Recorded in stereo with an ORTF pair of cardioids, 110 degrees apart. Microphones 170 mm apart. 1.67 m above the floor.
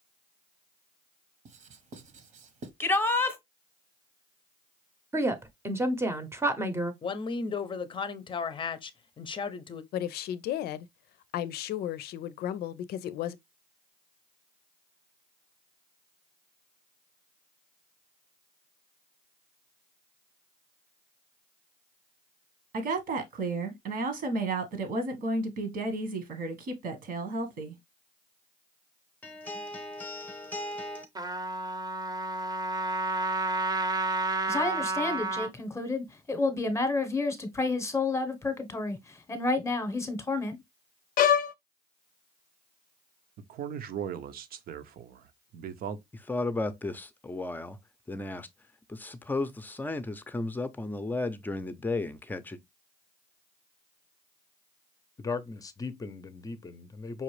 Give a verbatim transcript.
Get off! Hurry up and jump down. Trot, my girl. One leaned over the conning tower hatch and shouted to it. But if she did, I'm sure she would grumble because it was... I got that clear, and I also made out that it wasn't going to be dead easy for her to keep that tail healthy. As I understand it, Jake concluded, it will be a matter of years to pray his soul out of purgatory, and right now he's in torment. The Cornish royalists, therefore, bethought... He thought about this a while, then asked, but suppose the scientist comes up on the ledge during the day and catch it? The darkness deepened and deepened, and they both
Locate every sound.
1.4 s writing: 50° right, 1.0 m
2.8 s a shout: 15° left, 1.0 m
5.1 s a woman speaking: 15° right, 0.8 m
7.0 s a woman speaking: 30° left, 0.7 m
9.9 s a woman speaking: 70° left, 0.5 m
22.7 s a woman speaking: 65° right, 1.3 m
29.2 s a guitar: 10° left, 1.0 m
31.1 s a trumpet: 20° right, 0.8 m
34.5 s a woman speaking: 15° left, 1.0 m
41.2 s a violin: 55° left, 0.6 m
43.4 s a man speaking: 60° right, 0.8 m
46.1 s a man speaking: 10° left, 0.6 m
55.2 s a man speaking: 20° left, 0.7 m